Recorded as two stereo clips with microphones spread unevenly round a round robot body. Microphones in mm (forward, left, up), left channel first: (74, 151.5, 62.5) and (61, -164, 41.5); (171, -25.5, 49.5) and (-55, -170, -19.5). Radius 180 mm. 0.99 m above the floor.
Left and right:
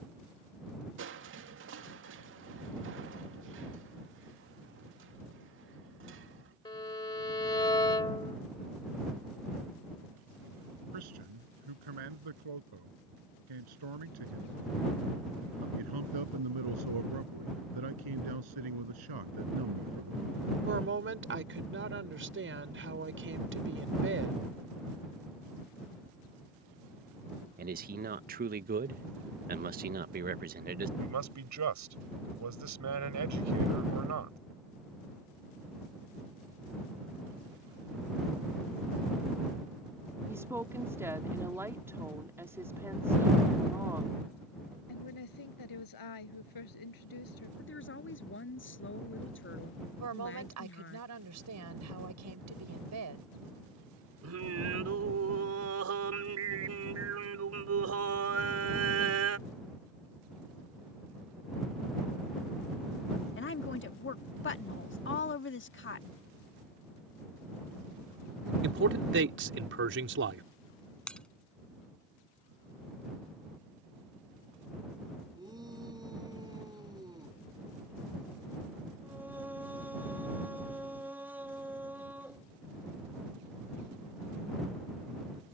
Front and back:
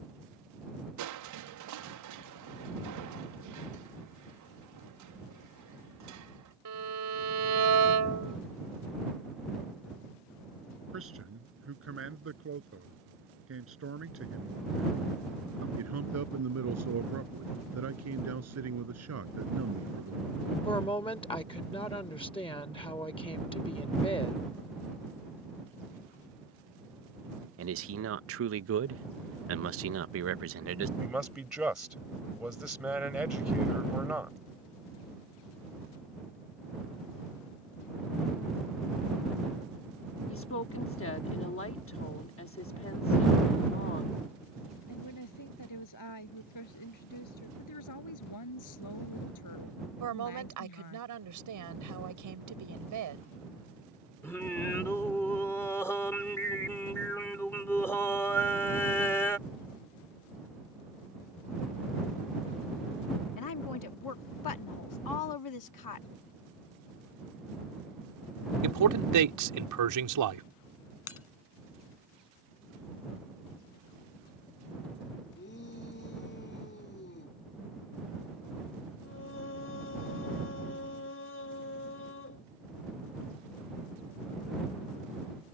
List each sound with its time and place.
1.0 s crushing: 150° right
6.7 s a violin: 165° left
10.9 s a man speaking: 110° right
15.8 s a man speaking: 120° right
20.6 s a woman speaking: 40° right
27.6 s a man speaking: 150° right
31.0 s a man speaking: 60° right
40.3 s a woman speaking: 10° right
44.9 s a woman speaking: 70° left
47.6 s a woman speaking: 35° left
50.0 s a woman speaking: 140° right
54.2 s singing: 50° right
63.4 s a woman speaking: 35° left
68.6 s a man speaking: 150° right
71.1 s breaking glass: straight ahead
75.3 s a shout: 15° right
79.0 s singing: 10° right